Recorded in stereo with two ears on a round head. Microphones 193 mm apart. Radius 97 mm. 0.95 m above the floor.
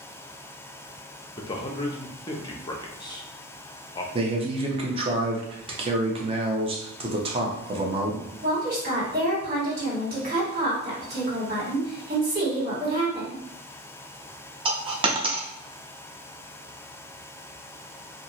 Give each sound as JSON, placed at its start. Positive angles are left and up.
{"t": 1.4, "sound": "a man speaking", "side_deg": 20, "distance_m": 0.5}
{"t": 4.1, "sound": "a man speaking", "side_deg": -25, "distance_m": 0.7}
{"t": 8.4, "sound": "a woman speaking", "side_deg": -45, "distance_m": 1.8}
{"t": 14.7, "sound": "a dropped coin", "side_deg": -25, "distance_m": 0.5}